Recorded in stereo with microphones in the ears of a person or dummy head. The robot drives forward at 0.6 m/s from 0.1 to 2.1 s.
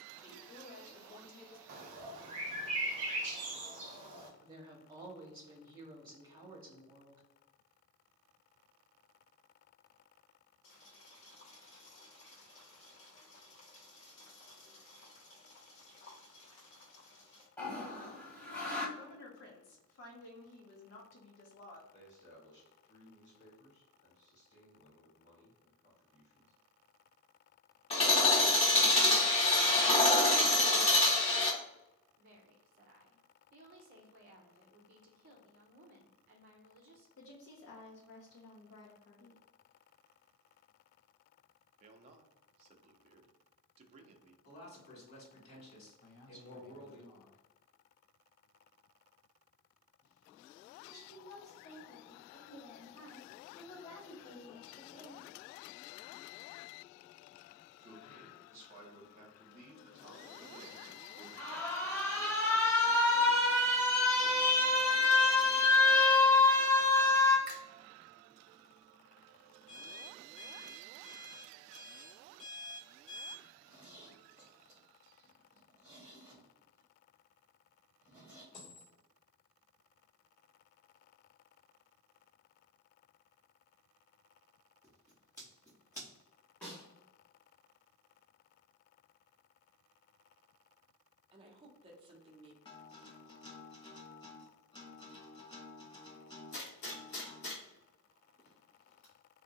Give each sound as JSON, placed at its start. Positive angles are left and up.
{"t": 0.2, "sound": "a woman speaking", "side_deg": 30, "distance_m": 1.7}
{"t": 1.7, "sound": "a bird", "side_deg": -50, "distance_m": 0.5}
{"t": 4.4, "sound": "a woman speaking", "side_deg": -20, "distance_m": 1.0}
{"t": 10.6, "sound": "boiling", "side_deg": 70, "distance_m": 1.2}
{"t": 17.6, "sound": "a toilet flushing", "side_deg": 15, "distance_m": 1.2}
{"t": 19.0, "sound": "a woman speaking", "side_deg": 65, "distance_m": 1.1}
{"t": 21.9, "sound": "a man speaking", "side_deg": 50, "distance_m": 2.0}
{"t": 27.9, "sound": "hammering", "side_deg": 30, "distance_m": 1.0}
{"t": 32.2, "sound": "a woman speaking", "side_deg": -35, "distance_m": 0.6}
{"t": 37.2, "sound": "a woman speaking", "side_deg": 75, "distance_m": 0.8}
{"t": 41.8, "sound": "a man speaking", "side_deg": -40, "distance_m": 0.6}
{"t": 44.5, "sound": "a man speaking", "side_deg": 45, "distance_m": 1.6}
{"t": 46.0, "sound": "a man speaking", "side_deg": 55, "distance_m": 0.7}
{"t": 50.9, "sound": "a woman speaking", "side_deg": 45, "distance_m": 1.5}
{"t": 57.8, "sound": "a man speaking", "side_deg": -35, "distance_m": 0.9}
{"t": 61.4, "sound": "an alarm", "side_deg": 50, "distance_m": 1.2}
{"t": 67.5, "sound": "a finger snap", "side_deg": -45, "distance_m": 0.8}
{"t": 69.7, "sound": "an alarm clock", "side_deg": 0, "distance_m": 1.3}
{"t": 73.4, "sound": "a zipper", "side_deg": -10, "distance_m": 1.2}
{"t": 78.5, "sound": "a dropped coin", "side_deg": 45, "distance_m": 1.8}
{"t": 84.8, "sound": "scissors", "side_deg": 15, "distance_m": 1.0}
{"t": 86.6, "sound": "a snare drum", "side_deg": 10, "distance_m": 1.0}
{"t": 91.3, "sound": "a woman speaking", "side_deg": -30, "distance_m": 0.7}
{"t": 92.7, "sound": "a guitar", "side_deg": 25, "distance_m": 0.5}
{"t": 96.5, "sound": "a gunshot", "side_deg": 50, "distance_m": 1.4}